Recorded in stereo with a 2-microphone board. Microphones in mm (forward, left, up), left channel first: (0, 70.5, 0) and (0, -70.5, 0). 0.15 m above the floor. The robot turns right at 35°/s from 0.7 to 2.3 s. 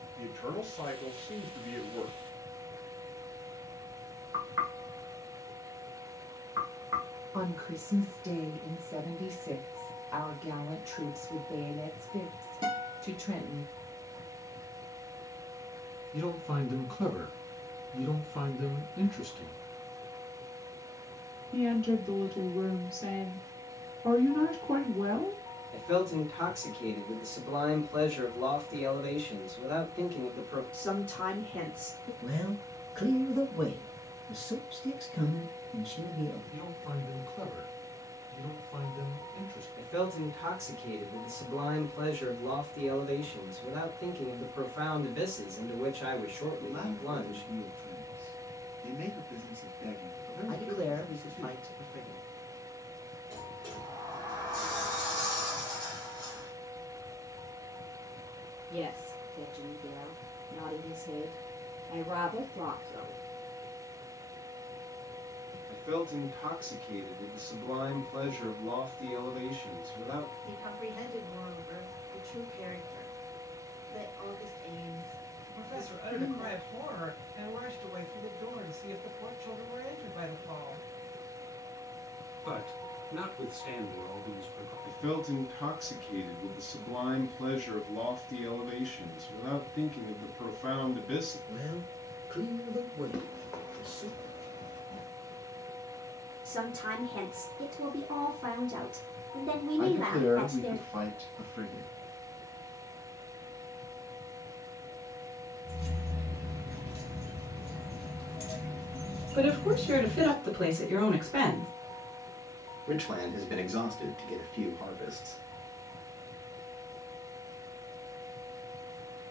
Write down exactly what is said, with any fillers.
The eternal cycle seems to be at work. On Christmas Day in seventy-six, our gallant troops with bayonets fixed to Trenton. You don't find them clever. You don't find them interesting. He entered the little room, saying, "Are you not quite well?" I felt intoxicated with the sublime pleasure of lofty elevations, without thinking of the pro... Some time hence. Well, clear the way. The soapstick's coming, and she'll be up. You don't find them clever. You don't find them interesting. I felt intoxicated with the sublime pleasure of lofty elevations, without thinking of the profound abysses into which I was shortly to be plunged. They make a business of begging. I declare we should fight the frigate. Yes, said Jimmy Dale, nodding his head. I rather thought so. I felt intoxicated with the sublime pleasure of lofty elevations, without... He comprehended, moreover, the true character, that August Ames... The professor uttered a cry of horror and rushed away through the door to see if the poor children were injured by the fall. But, notwithstanding all these precautions... I felt intoxicated with the sublime pleasure of lofty elevations, without thinking of the profound abyss... Well, clear the way. The soup... Some time hence, it will be all found out, and then we may laugh at their... I declare we could fight a frigate. But of course you're to fit up the place at your own expense. Richland has been exhausted to get a few harvests.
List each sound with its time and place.
0.2 s a man speaking: 135° left, 1.6 m; by 2.2 s 175° right, 1.6 m
4.3 s knocking: 25° right (ahead or behind), 1.0 m
7.3 s a woman speaking: 25° right (ahead or behind), 1.1 m
12.6 s a guitar: 40° right (ahead or behind), 1.1 m
16.1 s a man speaking: centre (ahead or behind), 1.2 m
21.5 s a woman speaking: 35° right (ahead or behind), 2.0 m
25.7 s a man speaking: 25° right (ahead or behind), 1.4 m
30.7 s a woman speaking: 10° left (ahead or behind), 1.4 m
32.2 s a man speaking: centre (ahead or behind), 1.3 m
36.5 s a man speaking: 10° left (ahead or behind), 1.1 m
39.8 s a man speaking: 20° right (ahead or behind), 1.7 m
46.6 s a man speaking: 15° right (ahead or behind), 1.5 m
50.5 s a man speaking: 10° left (ahead or behind), 1.1 m
53.3 s a sliding door: 30° right (ahead or behind), 1.3 m
58.7 s a woman speaking: 35° right (ahead or behind), 1.2 m
65.7 s a man speaking: 30° right (ahead or behind), 1.4 m
70.4 s a woman speaking: centre (ahead or behind), 1.5 m
75.5 s a man speaking: 20° right (ahead or behind), 1.6 m
82.5 s a man speaking: 5° right (ahead or behind), 1.0 m
84.8 s a man speaking: centre (ahead or behind), 1.5 m
91.5 s a man speaking: 35° right (ahead or behind), 1.5 m
93.1 s running footsteps: 10° right (ahead or behind), 1.0 m; by 95.0 s 80° left, 0.8 m
96.5 s a woman speaking: 30° right (ahead or behind), 1.7 m
99.8 s a man speaking: 15° right (ahead or behind), 1.3 m
105.7 s keys jangling: 5° right (ahead or behind), 1.5 m
109.3 s a woman speaking: 25° right (ahead or behind), 1.5 m
112.9 s a man speaking: 30° right (ahead or behind), 1.4 m